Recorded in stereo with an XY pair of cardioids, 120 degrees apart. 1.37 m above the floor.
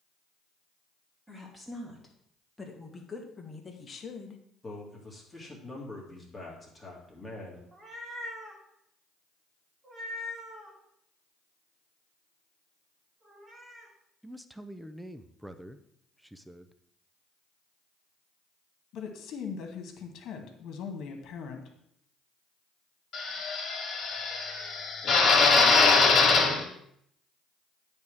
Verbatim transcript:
Perhaps not, but it will be good for me that he should. Though if a sufficient number of these bats attacked a man... You must tell me your name, brother, she said. But it seemed that his content was only apparent.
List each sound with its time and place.
1.3 s a woman speaking: 5° right, 2.5 m; by 4.4 s 40° left, 1.2 m
4.6 s a man speaking: 15° left, 2.5 m
7.7 s a cat meowing: 30° right, 1.8 m
14.2 s a man speaking: 5° right, 0.6 m
18.9 s a woman speaking: 60° left, 1.9 m
23.1 s a drill: 45° left, 2.5 m